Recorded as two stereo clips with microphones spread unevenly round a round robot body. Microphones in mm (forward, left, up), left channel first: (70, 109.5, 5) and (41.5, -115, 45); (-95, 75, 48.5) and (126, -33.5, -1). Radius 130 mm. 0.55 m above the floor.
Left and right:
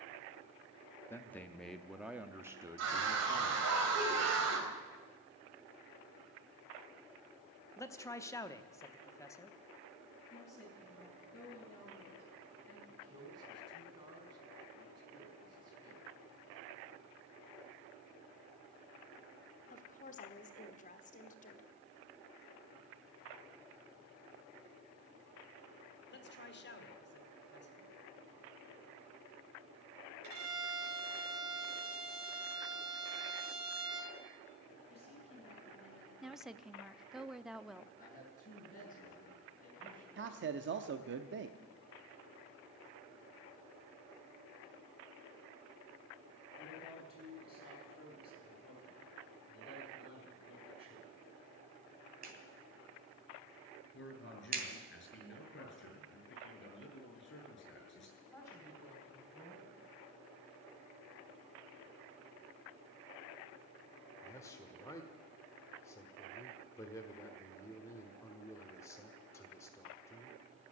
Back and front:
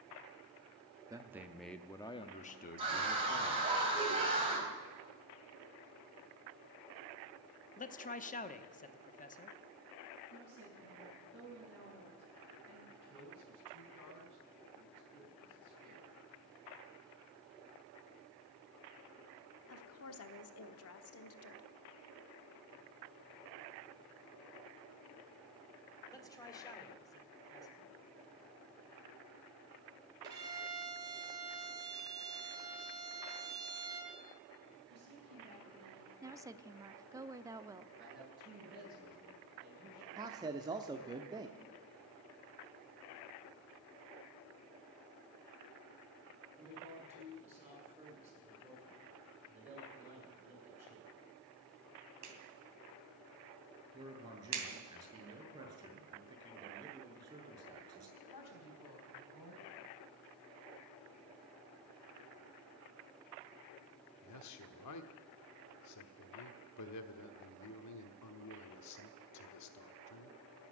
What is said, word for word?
Then they made what I understood to be fire. Let's try shouting, said the professor. No, said Peter. Go and yell out. And he closed his two doors and closed his feet. Of course I was undressed and dirty. Let's try shouting, said the professor. Now, said King Mark, go where thou wilt. I have two heads with me, and each half's head is also good bake. Peter wanted to set off Phoebus and her boyfriend, and they let him leave and leave the children. Whereupon Jimmy, asking no question and thinking but little of the circumstances, how should we go home? Yes, you're right, said Billy, but evidently yielding an unwilling assent to this doctrine.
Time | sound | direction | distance
1.1 | a man speaking | 25° left | 0.9 m
2.8 | a scream | 90° right | 4 m
7.8 | a man speaking | 110° left | 0.8 m
10.3 | a woman speaking | 5° left | 9.5 m
12.9 | a man speaking | 25° right | 5 m
19.7 | a woman speaking | 125° left | 1.1 m
26.1 | a man speaking | 70° left | 1.8 m
30.2 | a violin | 105° right | 4 m
34.9 | a woman speaking | 20° left | 9.5 m
36.2 | a woman speaking | 10° left | 0.6 m
38.0 | a man speaking | 30° left | 7.5 m
40.2 | a man speaking | 80° right | 0.8 m
46.6 | a man speaking | 35° left | 8 m
52.2 | a clap | 45° right | 2.5 m
53.9 | a man speaking | 45° left | 7 m
58.3 | a woman speaking | 170° left | 3.5 m
64.2 | a man speaking | 155° left | 1.4 m